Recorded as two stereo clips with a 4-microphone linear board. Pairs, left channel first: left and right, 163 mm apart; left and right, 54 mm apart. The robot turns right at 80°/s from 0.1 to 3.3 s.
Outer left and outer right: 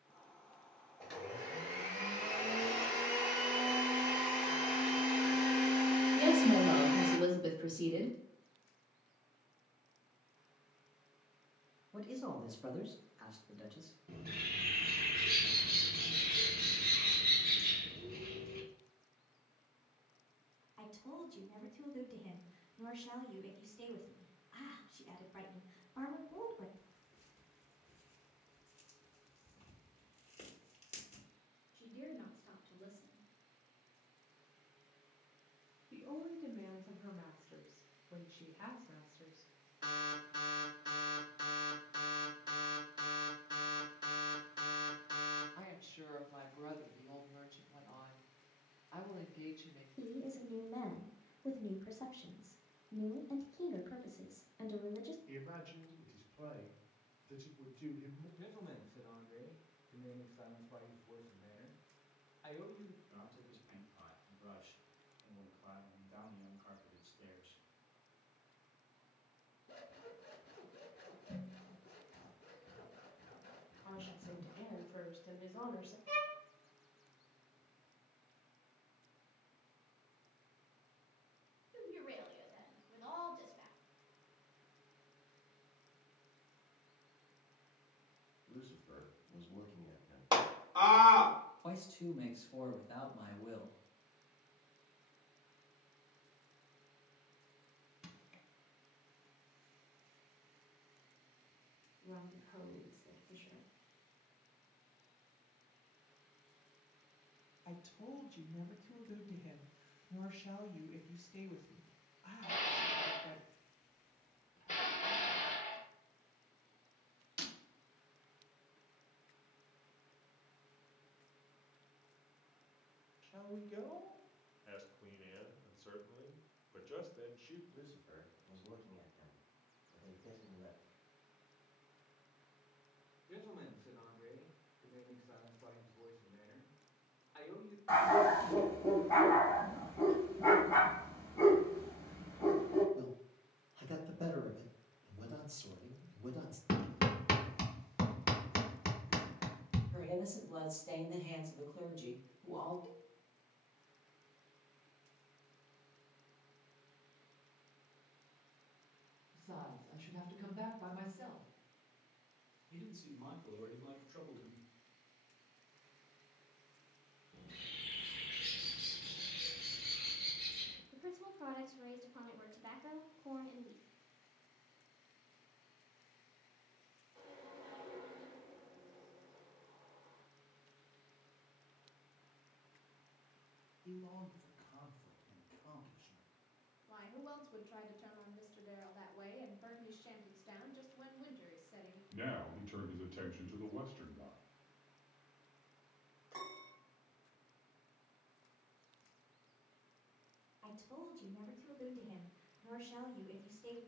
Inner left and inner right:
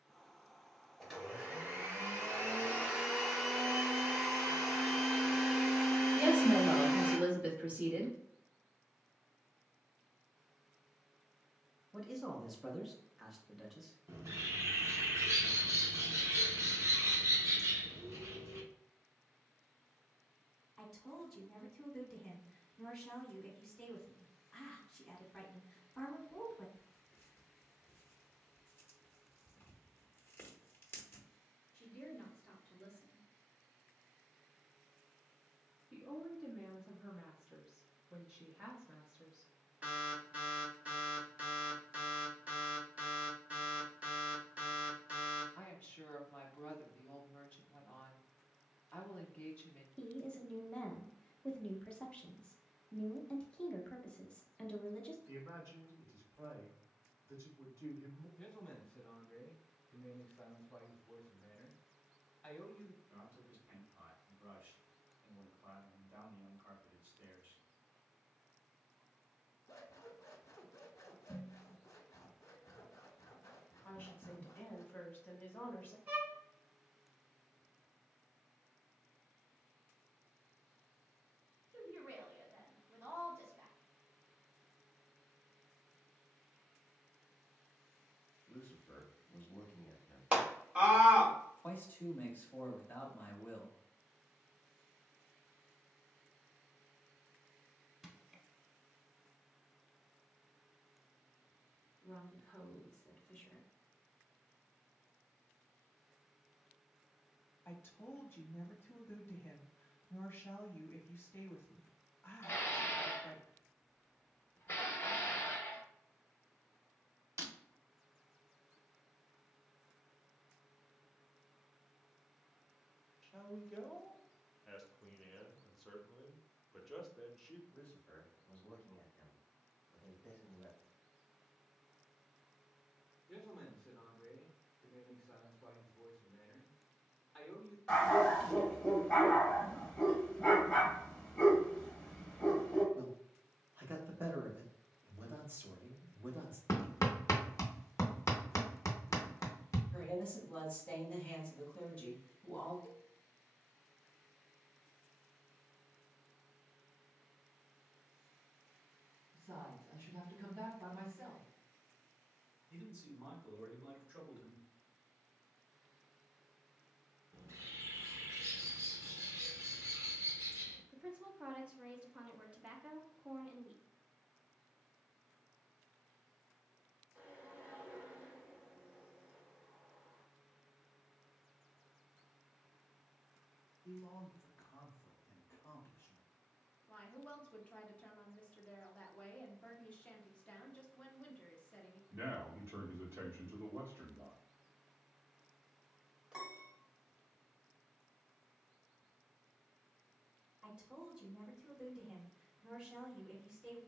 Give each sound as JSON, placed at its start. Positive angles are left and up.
{"t": 1.0, "sound": "a blender", "azimuth_deg": 170, "distance_m": 1.2}
{"t": 6.2, "sound": "a woman speaking", "side_deg": -25, "distance_m": 0.8}
{"t": 11.9, "sound": "a man speaking", "side_deg": -5, "distance_m": 0.6}
{"t": 14.1, "sound": "a bird", "side_deg": -60, "distance_m": 0.7}
{"t": 20.8, "sound": "a woman speaking", "side_deg": 0, "distance_m": 1.1}
{"t": 26.8, "sound": "tearing paper", "side_deg": 40, "distance_m": 0.8}
{"t": 31.7, "sound": "a woman speaking", "side_deg": 15, "distance_m": 1.2}
{"t": 35.9, "sound": "a woman speaking", "side_deg": -15, "distance_m": 0.8}
{"t": 39.8, "sound": "an alarm", "side_deg": -25, "distance_m": 1.1}
{"t": 45.5, "sound": "a woman speaking", "side_deg": 25, "distance_m": 0.7}
{"t": 50.0, "sound": "a woman speaking", "side_deg": 20, "distance_m": 0.6}
{"t": 55.3, "sound": "a man speaking", "side_deg": -55, "distance_m": 2.0}
{"t": 58.4, "sound": "a man speaking", "side_deg": 15, "distance_m": 0.9}
{"t": 63.1, "sound": "a man speaking", "side_deg": -35, "distance_m": 1.9}
{"t": 69.7, "sound": "scissors", "side_deg": 85, "distance_m": 0.7}
{"t": 73.8, "sound": "a woman speaking", "side_deg": 35, "distance_m": 0.9}
{"t": 76.1, "sound": "a violin", "side_deg": -35, "distance_m": 1.3}
{"t": 81.7, "sound": "a woman speaking", "side_deg": -50, "distance_m": 1.7}
{"t": 88.5, "sound": "a man speaking", "side_deg": 40, "distance_m": 0.9}
{"t": 90.3, "sound": "a scream", "side_deg": -25, "distance_m": 1.4}
{"t": 91.6, "sound": "a man speaking", "side_deg": 35, "distance_m": 0.9}
{"t": 98.0, "sound": "crushing", "side_deg": -5, "distance_m": 0.7}
{"t": 102.0, "sound": "a woman speaking", "side_deg": 15, "distance_m": 1.2}
{"t": 107.7, "sound": "a woman speaking", "side_deg": 45, "distance_m": 0.9}
{"t": 112.4, "sound": "dishes clattering", "side_deg": 45, "distance_m": 0.7}
{"t": 117.4, "sound": "breaking glass", "side_deg": -80, "distance_m": 0.6}
{"t": 123.2, "sound": "a man speaking", "side_deg": 0, "distance_m": 0.7}
{"t": 127.7, "sound": "a man speaking", "side_deg": 20, "distance_m": 1.1}
{"t": 133.3, "sound": "a man speaking", "side_deg": 5, "distance_m": 0.8}
{"t": 137.9, "sound": "a dog barking", "side_deg": 15, "distance_m": 0.9}
{"t": 142.9, "sound": "a man speaking", "side_deg": -40, "distance_m": 0.9}
{"t": 146.7, "sound": "hammering", "side_deg": 70, "distance_m": 0.6}
{"t": 149.9, "sound": "a woman speaking", "side_deg": 15, "distance_m": 1.3}
{"t": 152.8, "sound": "a cowbell", "side_deg": 45, "distance_m": 0.5}
{"t": 159.3, "sound": "a woman speaking", "side_deg": -60, "distance_m": 1.8}
{"t": 162.7, "sound": "a man speaking", "side_deg": -30, "distance_m": 1.6}
{"t": 167.3, "sound": "a bird", "side_deg": -75, "distance_m": 0.7}
{"t": 170.9, "sound": "a woman speaking", "side_deg": -20, "distance_m": 0.6}
{"t": 177.2, "sound": "a whoosh", "side_deg": -25, "distance_m": 1.2}
{"t": 183.8, "sound": "a man speaking", "side_deg": 45, "distance_m": 1.1}
{"t": 186.9, "sound": "a woman speaking", "side_deg": 25, "distance_m": 0.7}
{"t": 192.1, "sound": "a man speaking", "side_deg": -50, "distance_m": 1.0}
{"t": 196.3, "sound": "a piano", "side_deg": -15, "distance_m": 0.9}
{"t": 200.6, "sound": "a woman speaking", "side_deg": -15, "distance_m": 1.4}